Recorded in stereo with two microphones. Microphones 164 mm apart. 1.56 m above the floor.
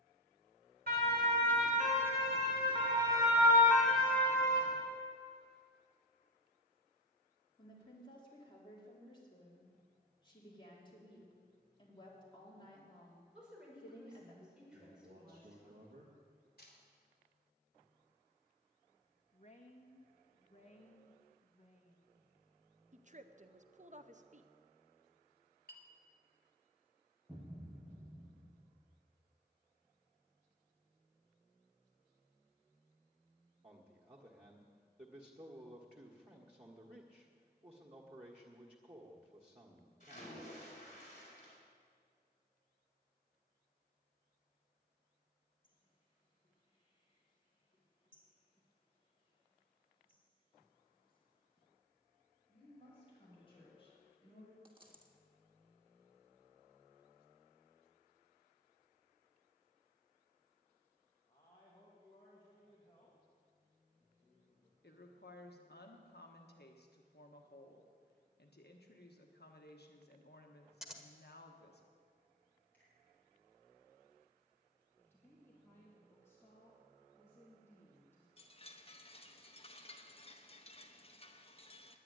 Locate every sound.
0.9 s a siren: 60° right (ahead or behind), 3 m; by 4.8 s 20° left (ahead or behind), 2 m
7.6 s a woman speaking: 30° left (ahead or behind), 3.5 m
13.3 s a woman speaking: 5° right (ahead or behind), 6 m
14.7 s a man speaking: 60° right (ahead or behind), 1.8 m
16.6 s a camera shutter: 60° left (ahead or behind), 2.5 m
19.3 s a woman speaking: 40° left (ahead or behind), 1.8 m
22.9 s a woman speaking: 45° right (ahead or behind), 0.7 m
25.7 s a clink: 70° left (ahead or behind), 2 m
27.3 s a thud: 5° right (ahead or behind), 3.5 m
33.6 s a man speaking: 40° right (ahead or behind), 1.5 m
40.0 s a splash: 45° left (ahead or behind), 5 m
45.6 s a bird: 30° left (ahead or behind), 2 m
52.5 s a woman speaking: 30° left (ahead or behind), 7 m
54.6 s a dropped coin: 30° right (ahead or behind), 1.8 m
61.3 s a man speaking: 25° left (ahead or behind), 2.5 m
64.8 s a woman speaking: 70° left (ahead or behind), 1.3 m
70.8 s scissors: centre (ahead or behind), 1.4 m
72.7 s a finger snap: 10° left (ahead or behind), 5.5 m
75.1 s a woman speaking: 15° left (ahead or behind), 2 m
78.4 s a chime: 35° left (ahead or behind), 0.9 m